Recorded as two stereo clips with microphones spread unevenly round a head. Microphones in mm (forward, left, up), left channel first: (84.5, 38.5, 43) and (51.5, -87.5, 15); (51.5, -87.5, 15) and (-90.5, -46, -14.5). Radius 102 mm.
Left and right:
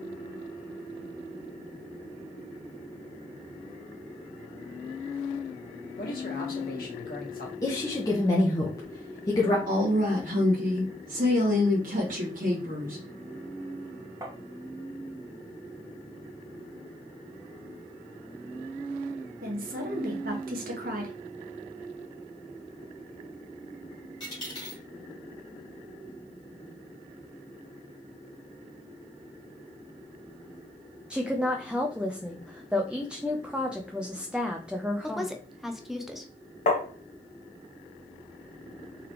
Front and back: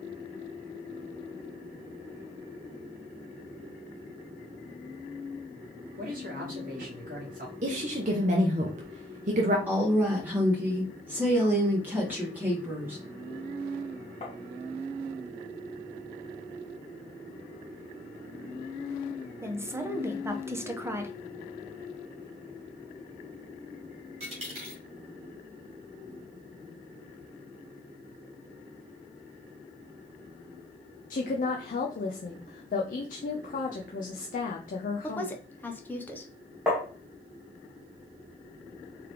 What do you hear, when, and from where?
6.0 s a man speaking: 115° left, 1.4 m
7.6 s a woman speaking: 125° left, 0.7 m
9.7 s a woman speaking: 115° right, 1.3 m
14.2 s tapping: 40° right, 1.2 m
19.4 s a woman speaking: 120° right, 1.0 m
24.2 s a dropped coin: 115° left, 2 m
31.1 s a woman speaking: 15° right, 0.5 m
35.0 s a woman speaking: 10° left, 0.5 m
36.7 s tapping: 70° left, 0.9 m